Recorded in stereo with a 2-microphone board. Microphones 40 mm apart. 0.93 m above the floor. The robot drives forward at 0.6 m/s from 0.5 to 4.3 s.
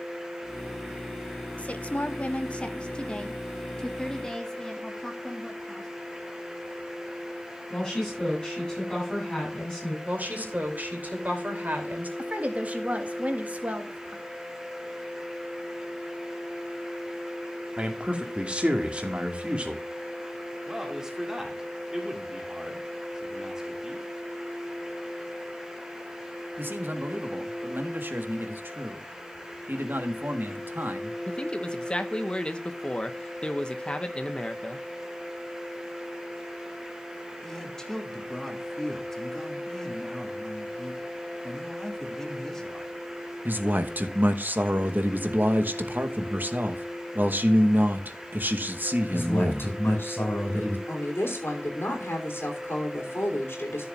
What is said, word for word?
Six more women sentenced today to thirty days in Occoquan workhouse. While she spoke, she took off her hat and smoothed. While she spoke, she took off her hat and. Offended though she was, Wendy swelled with pride. I am perfectly serious in my refusal. Well, as for that, it wouldn't be hard, said the master thief. It seems unbelievable, but Leonard assures me it is true. He did not inform me at the time. I think it was exactly where it is before there was a cabin in America. He had tilled the broad fields and gone in and out among the people, and now I could live his life. His wife took much sorrow that he was obliged to part from herself, while she knew not if she should see him. His wife took much sorrow that he was... Only this one did not have the self-color that foliage did.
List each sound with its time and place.
1.6 s a woman speaking: 35° left (ahead or behind), 0.8 m; by 5.9 s 15° left (ahead or behind), 1.7 m
7.7 s a woman speaking: 20° left (ahead or behind), 7.5 m
10.1 s a woman speaking: 45° right (ahead or behind), 3 m
12.2 s a woman speaking: 35° right (ahead or behind), 1.5 m
17.8 s a man speaking: 30° right (ahead or behind), 1.8 m
20.7 s a man speaking: 15° right (ahead or behind), 2 m
26.6 s a man speaking: 55° right (ahead or behind), 1.2 m
31.3 s a man speaking: 25° left (ahead or behind), 0.9 m
37.4 s a man speaking: 15° left (ahead or behind), 2 m
43.5 s a man speaking: 50° right (ahead or behind), 1.1 m
49.1 s a man speaking: 65° left (ahead or behind), 4.5 m
50.9 s a woman speaking: 80° left, 3 m